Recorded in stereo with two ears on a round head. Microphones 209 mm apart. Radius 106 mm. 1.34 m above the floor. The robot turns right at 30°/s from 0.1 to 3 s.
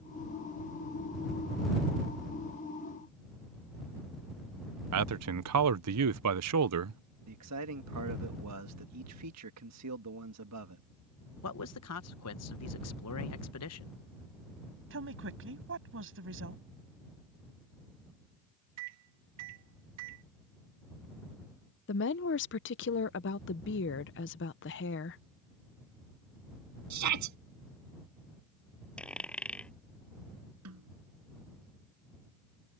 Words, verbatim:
Atherton collared the youth by the shoulder. The exciting part of it was that each feature concealed the ones above it. What was the consequence of these exploring expeditions? Tell me quickly, what was the result? The men were as particular about the beard as about the hair. Shut!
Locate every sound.
4.9 s a man speaking: 75° right (ahead or behind)
7.3 s a man speaking: 70° right (ahead or behind)
11.4 s a man speaking: 70° left (ahead or behind)
14.9 s a woman speaking: 60° right (ahead or behind)
18.8 s a microwave: 80° right
21.9 s a woman speaking: 50° left (ahead or behind)
26.9 s a shout: 80° right
29.0 s a dropped coin: 5° left (ahead or behind)
30.6 s a snare drum: 75° right (ahead or behind)